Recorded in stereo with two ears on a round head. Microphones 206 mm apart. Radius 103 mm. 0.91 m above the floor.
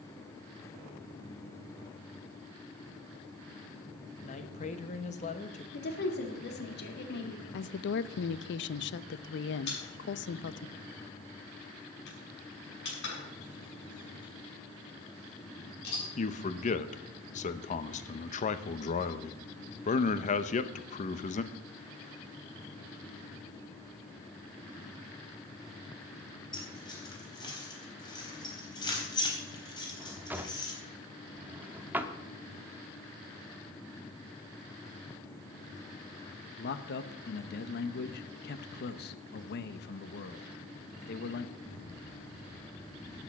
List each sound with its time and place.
4.2 s a man speaking: 35° left (ahead or behind), 1.2 m
5.7 s a woman speaking: 50° left (ahead or behind), 2 m
7.5 s a woman speaking: 55° left (ahead or behind), 0.5 m
9.7 s a pop: 60° left (ahead or behind), 7 m
16.2 s a man speaking: 35° left (ahead or behind), 0.8 m
26.5 s keys jangling: 20° left (ahead or behind), 3.5 m
30.0 s a drawer: 10° right (ahead or behind), 0.8 m
36.6 s a man speaking: 50° left (ahead or behind), 0.8 m
41.6 s a camera shutter: 15° left (ahead or behind), 4.5 m